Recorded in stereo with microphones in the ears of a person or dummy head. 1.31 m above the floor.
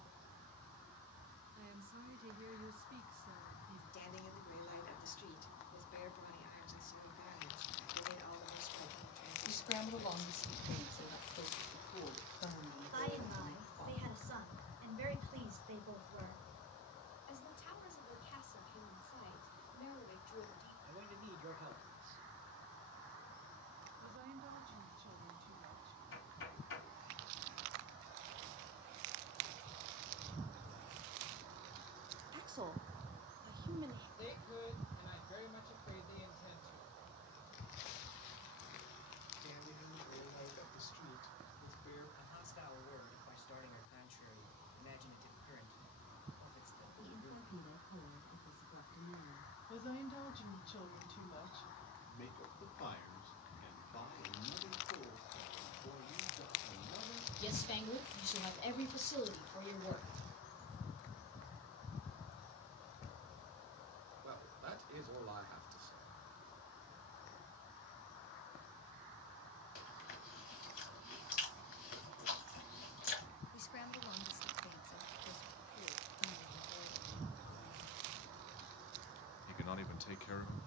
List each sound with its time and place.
1.6 s a woman speaking: 45° right (ahead or behind), 0.5 m
3.9 s a woman speaking: 50° left (ahead or behind), 1.6 m
9.4 s a woman speaking: 65° left (ahead or behind), 4 m
12.9 s a woman speaking: 60° right (ahead or behind), 1.0 m
17.3 s a woman speaking: 55° left (ahead or behind), 3 m
20.8 s a man speaking: 50° right (ahead or behind), 0.9 m
24.0 s a woman speaking: 55° right (ahead or behind), 0.9 m
26.1 s knocking: 70° left (ahead or behind), 2.5 m
32.3 s a woman speaking: 20° right (ahead or behind), 0.6 m
34.2 s a woman speaking: 20° left (ahead or behind), 1.2 m
39.4 s a woman speaking: 60° left (ahead or behind), 2.5 m
42.2 s a man speaking: 70° left (ahead or behind), 1.9 m
47.0 s a woman speaking: 60° left (ahead or behind), 3 m
49.7 s a woman speaking: 30° left (ahead or behind), 1.5 m
52.1 s a man speaking: 45° left (ahead or behind), 1.4 m
57.4 s a woman speaking: 35° left (ahead or behind), 1.8 m
64.2 s a man speaking: 85° right, 1.2 m
69.8 s chewing: 50° left (ahead or behind), 1.6 m
73.5 s a woman speaking: 55° left (ahead or behind), 0.6 m
79.5 s a man speaking: 70° left (ahead or behind), 0.6 m